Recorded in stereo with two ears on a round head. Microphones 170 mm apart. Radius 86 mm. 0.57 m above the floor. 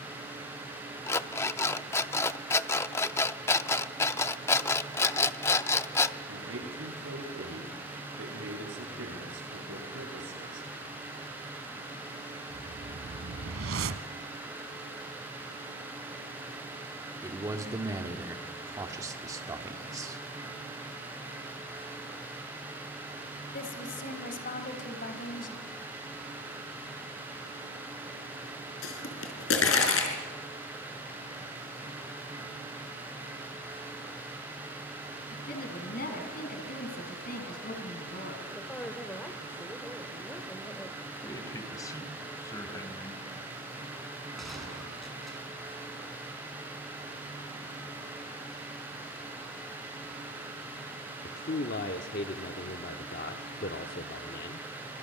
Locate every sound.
1.1 s an alarm clock: 15° left (ahead or behind), 0.5 m
6.3 s a man speaking: 80° right, 8.5 m
12.5 s a whoosh: 80° right, 1.2 m
17.2 s a man speaking: 20° right (ahead or behind), 1.7 m
23.5 s a woman speaking: 50° left (ahead or behind), 3.5 m
28.8 s a pop: 75° left (ahead or behind), 4.5 m
35.3 s a woman speaking: 50° left (ahead or behind), 4 m
38.5 s a woman speaking: 10° left (ahead or behind), 1.6 m
41.2 s a man speaking: 20° left (ahead or behind), 3.5 m
44.4 s a gunshot: centre (ahead or behind), 6.5 m
51.2 s a man speaking: 55° left (ahead or behind), 1.0 m